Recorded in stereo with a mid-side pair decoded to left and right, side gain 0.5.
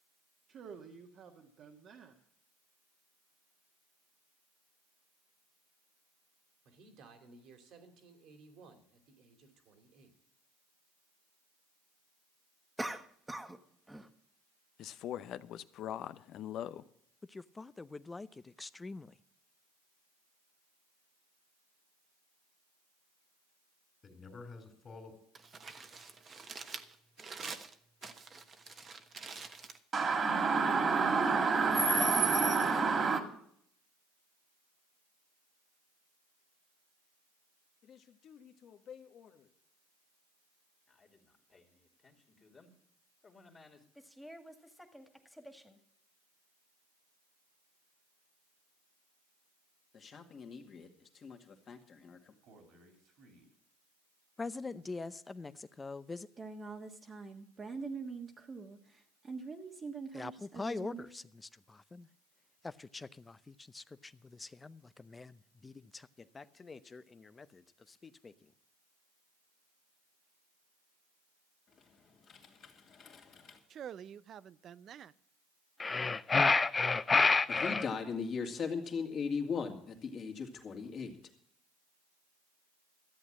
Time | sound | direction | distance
0.5 | a man speaking | 55° right | 1.6 m
6.7 | a man speaking | 65° right | 3 m
12.8 | a cough | 5° right | 1.4 m
14.8 | a man speaking | 65° left | 0.7 m
17.2 | a woman speaking | 20° left | 0.6 m
24.0 | a man speaking | 40° left | 3 m
25.4 | crumpling | 35° right | 1.2 m
29.9 | a siren | 40° right | 2 m
37.8 | a man speaking | 60° left | 1.5 m
40.9 | a man speaking | 35° left | 2.5 m
44.0 | a woman speaking | 5° left | 2 m
49.9 | a man speaking | 50° left | 2 m
52.4 | a man speaking | 70° right | 3.5 m
54.4 | a woman speaking | 25° left | 0.7 m
56.4 | a woman speaking | 30° right | 1.4 m
60.1 | a man speaking | 25° left | 0.6 m
66.2 | a man speaking | 30° left | 0.8 m
71.7 | typing on a keyboard | 55° left | 3 m
73.7 | a man speaking | 55° right | 0.5 m
75.8 | breathing | 30° left | 0.5 m
77.5 | a man speaking | 50° left | 2.5 m